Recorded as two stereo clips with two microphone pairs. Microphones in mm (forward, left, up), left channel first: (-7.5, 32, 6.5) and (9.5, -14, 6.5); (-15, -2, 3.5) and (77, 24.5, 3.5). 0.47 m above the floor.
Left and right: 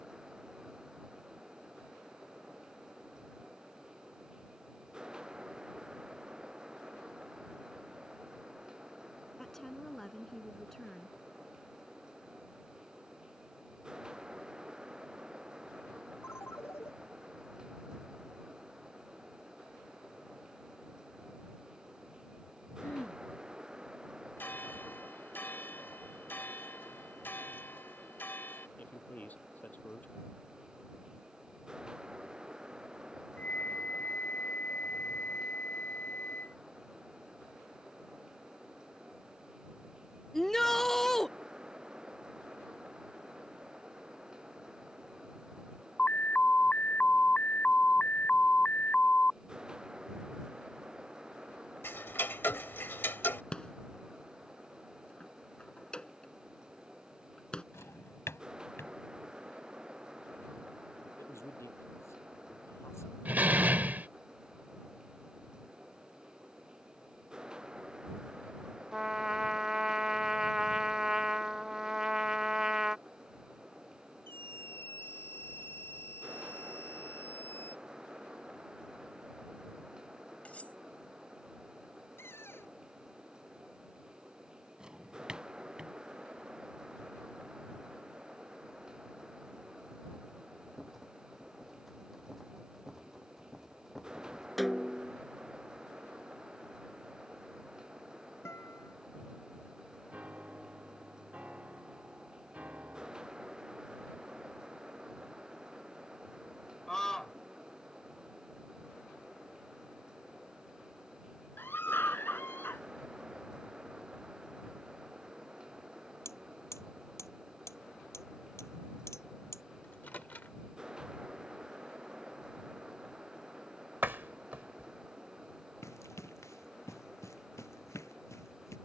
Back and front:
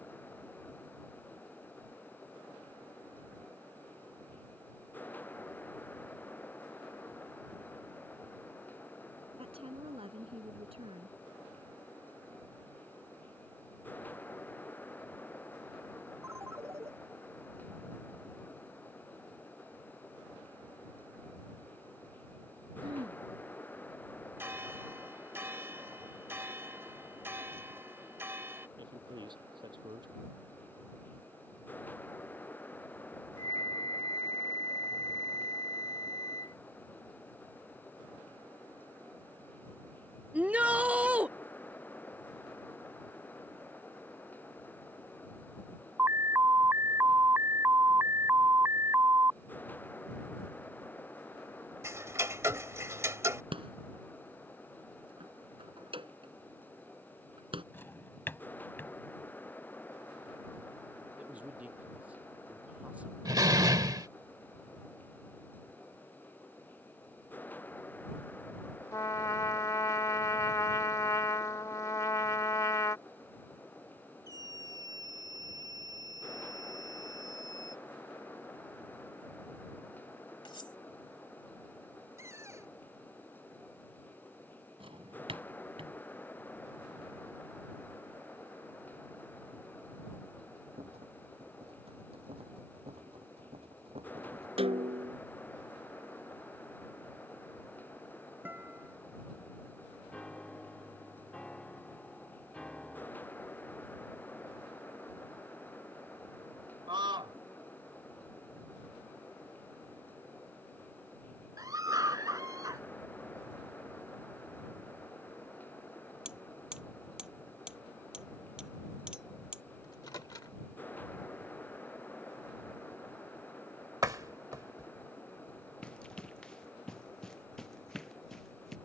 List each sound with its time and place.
9.4 s a woman speaking: 25° left
16.2 s a ringtone: 80° left
22.8 s throat clearing: 60° left
24.4 s a bell: 80° left
28.8 s a man speaking: 55° left
33.4 s a flute: 155° left
40.3 s a shout: 45° left
46.0 s an alarm: 60° left
51.8 s ticking: 75° left
53.5 s a rattle: 40° left
57.7 s a drawer: 130° left
61.2 s a man speaking: 90° left
63.2 s a door slam: 25° right
68.9 s a trumpet: 135° right
74.3 s a scream: 145° left
80.5 s cutlery clinking: 165° left
82.2 s a cupboard door: 75° left
84.8 s a drawer: straight ahead
90.8 s a rattle: 15° left
94.6 s a snare drum: 20° left
98.5 s a guitar: 85° left
100.1 s a piano: 90° right
106.9 s a scream: 35° left
111.6 s a scream: 70° left
116.2 s hammering: 95° left
119.8 s a microwave: 155° left
124.0 s a door slam: 30° right
125.8 s running footsteps: 115° left; by 128.8 s 110° left